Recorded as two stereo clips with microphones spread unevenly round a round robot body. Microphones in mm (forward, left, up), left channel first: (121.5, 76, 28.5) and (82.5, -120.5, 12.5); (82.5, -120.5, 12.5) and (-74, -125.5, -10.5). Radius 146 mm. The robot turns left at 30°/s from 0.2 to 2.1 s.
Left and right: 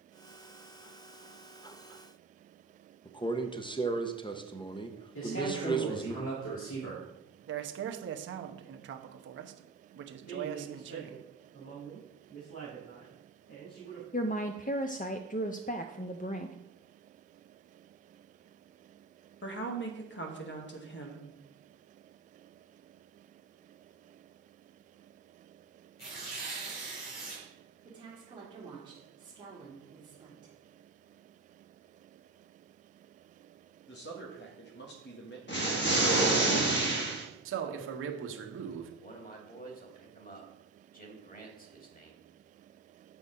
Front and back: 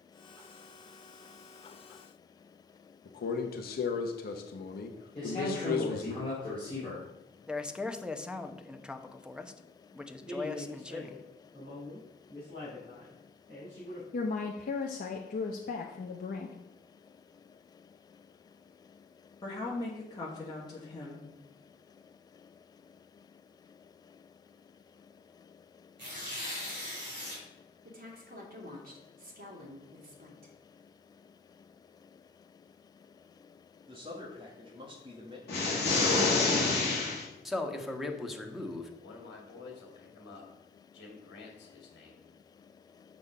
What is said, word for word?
According to Sarah's testimony, his hand trembled as he hung up the receiver. There is scarcely a sound in a tropical forest, which is joyous and cheering. Your mind parasite drew us back from the brink. For how make a confidant of him? The tax collector watched, scowling with spite. This other package must be the mint. So, if a rib was removed, one of my boys will pick him up. Jim Grant's his name.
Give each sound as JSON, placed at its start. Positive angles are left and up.
{"t": 3.0, "sound": "a man speaking", "azimuth_deg": 10, "distance_m": 0.8}
{"t": 5.2, "sound": "a man speaking", "azimuth_deg": 75, "distance_m": 2.5}
{"t": 7.5, "sound": "a man speaking", "azimuth_deg": -95, "distance_m": 1.0}
{"t": 10.2, "sound": "a man speaking", "azimuth_deg": 125, "distance_m": 4.0}
{"t": 14.1, "sound": "a woman speaking", "azimuth_deg": 35, "distance_m": 0.5}
{"t": 19.4, "sound": "a woman speaking", "azimuth_deg": 75, "distance_m": 1.4}
{"t": 26.0, "sound": "tearing paper", "azimuth_deg": 140, "distance_m": 3.0}
{"t": 27.9, "sound": "a woman speaking", "azimuth_deg": -175, "distance_m": 2.5}
{"t": 33.9, "sound": "a man speaking", "azimuth_deg": 120, "distance_m": 1.2}
{"t": 35.5, "sound": "an explosion", "azimuth_deg": 50, "distance_m": 1.9}
{"t": 37.5, "sound": "a man speaking", "azimuth_deg": -90, "distance_m": 1.5}
{"t": 39.0, "sound": "a man speaking", "azimuth_deg": 30, "distance_m": 2.0}